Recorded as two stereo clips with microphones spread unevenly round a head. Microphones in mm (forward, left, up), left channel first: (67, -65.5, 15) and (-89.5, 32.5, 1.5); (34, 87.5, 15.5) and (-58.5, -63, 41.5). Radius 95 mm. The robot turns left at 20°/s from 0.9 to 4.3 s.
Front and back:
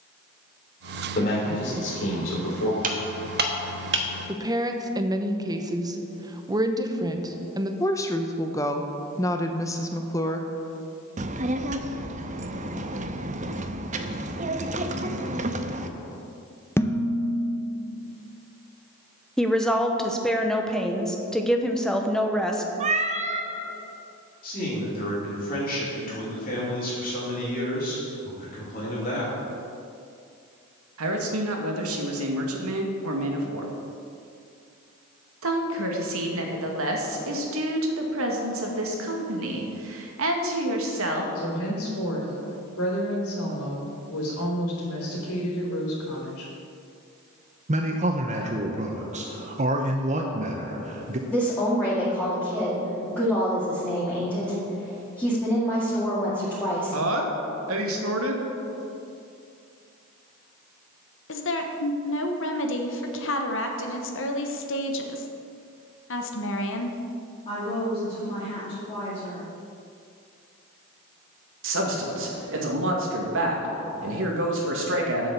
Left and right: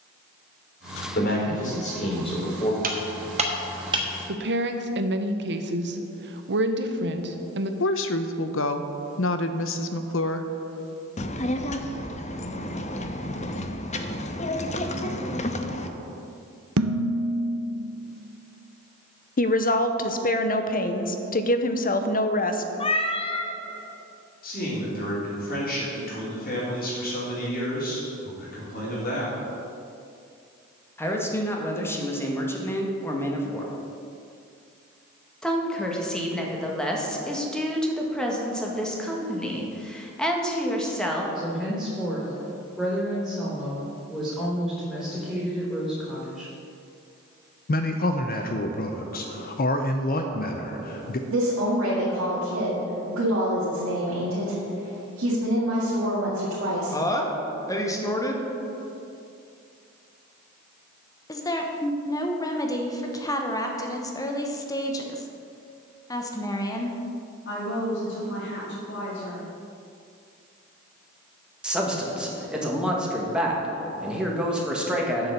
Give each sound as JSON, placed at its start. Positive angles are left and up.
{"t": 1.1, "sound": "a man speaking", "azimuth_deg": 20, "distance_m": 3.0}
{"t": 2.8, "sound": "cutlery clinking", "azimuth_deg": -165, "distance_m": 1.2}
{"t": 4.3, "sound": "a woman speaking", "azimuth_deg": -145, "distance_m": 0.9}
{"t": 7.8, "sound": "a woman speaking", "azimuth_deg": 45, "distance_m": 0.6}
{"t": 11.2, "sound": "a child speaking", "azimuth_deg": 105, "distance_m": 0.6}
{"t": 16.8, "sound": "dishes clattering", "azimuth_deg": -110, "distance_m": 0.8}
{"t": 19.4, "sound": "a woman speaking", "azimuth_deg": 60, "distance_m": 0.8}
{"t": 22.8, "sound": "a cat meowing", "azimuth_deg": 110, "distance_m": 0.6}
{"t": 24.4, "sound": "a man speaking", "azimuth_deg": 15, "distance_m": 3.5}
{"t": 31.0, "sound": "a man speaking", "azimuth_deg": 135, "distance_m": 1.4}
{"t": 35.4, "sound": "a woman speaking", "azimuth_deg": 145, "distance_m": 1.8}
{"t": 41.4, "sound": "a woman speaking", "azimuth_deg": -30, "distance_m": 3.5}
{"t": 47.7, "sound": "a man speaking", "azimuth_deg": 95, "distance_m": 0.6}
{"t": 51.3, "sound": "a woman speaking", "azimuth_deg": -115, "distance_m": 2.0}
{"t": 56.9, "sound": "a woman speaking", "azimuth_deg": 130, "distance_m": 1.5}
{"t": 61.3, "sound": "a woman speaking", "azimuth_deg": -10, "distance_m": 1.0}
{"t": 67.5, "sound": "a woman speaking", "azimuth_deg": 35, "distance_m": 3.0}
{"t": 71.6, "sound": "a man speaking", "azimuth_deg": 150, "distance_m": 2.0}